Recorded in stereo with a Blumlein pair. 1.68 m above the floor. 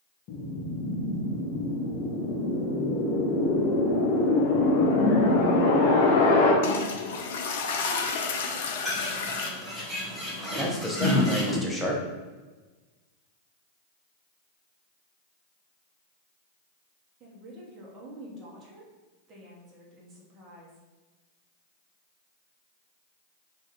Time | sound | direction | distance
0.3 | a whoosh | 40° left | 1.1 m
6.6 | a toilet flushing | 55° left | 0.6 m
8.8 | a bird | straight ahead | 1.9 m
10.6 | a man speaking | straight ahead | 1.0 m
17.2 | a woman speaking | 30° right | 1.3 m